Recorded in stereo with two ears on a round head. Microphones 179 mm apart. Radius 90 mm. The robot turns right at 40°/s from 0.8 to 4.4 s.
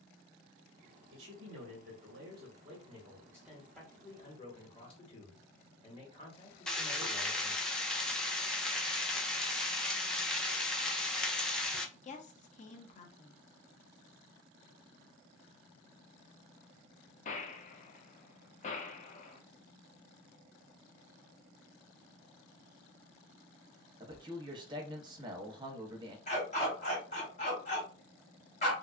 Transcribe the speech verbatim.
It should be noted that the layers of flake nickel extend practically unbroken across the tube and make contact with the metal wall. Guests came promptly. A peculiar stagnant smell hung over the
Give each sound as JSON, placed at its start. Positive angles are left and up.
{"t": 1.1, "sound": "a man speaking", "azimuth_deg": -105, "distance_m": 1.2}
{"t": 6.7, "sound": "frying", "side_deg": 5, "distance_m": 0.6}
{"t": 11.9, "sound": "a woman speaking", "side_deg": 35, "distance_m": 0.6}
{"t": 17.2, "sound": "a gunshot", "side_deg": 40, "distance_m": 0.6}
{"t": 24.0, "sound": "a man speaking", "side_deg": -20, "distance_m": 0.6}
{"t": 26.3, "sound": "a dog barking", "side_deg": 35, "distance_m": 1.4}